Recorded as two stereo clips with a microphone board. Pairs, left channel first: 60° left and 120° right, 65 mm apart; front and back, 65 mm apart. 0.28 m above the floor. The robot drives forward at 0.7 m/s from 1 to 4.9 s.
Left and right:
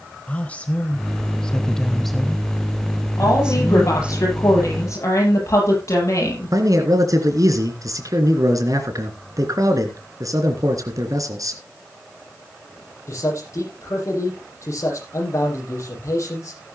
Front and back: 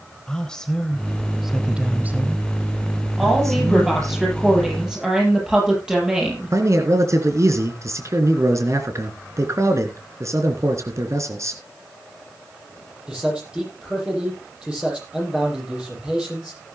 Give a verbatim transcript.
Ah, sir," said the damsel, "all LibriVox recordings are in the public domain." Finding it relatively easy to secure Negroes in Africa, they crowded the southern ports with their vessels. To such deep perfidy, to such unbounded usurpations,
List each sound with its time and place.
0.3 s a woman speaking: 60° left, 1.2 m; by 4.2 s 170° left, 2.5 m
3.2 s a woman speaking: 95° left, 8.5 m; by 6.5 s 100° left, 8.5 m
6.5 s a man speaking: 145° right, 3 m
13.1 s a man speaking: 105° left, 7.5 m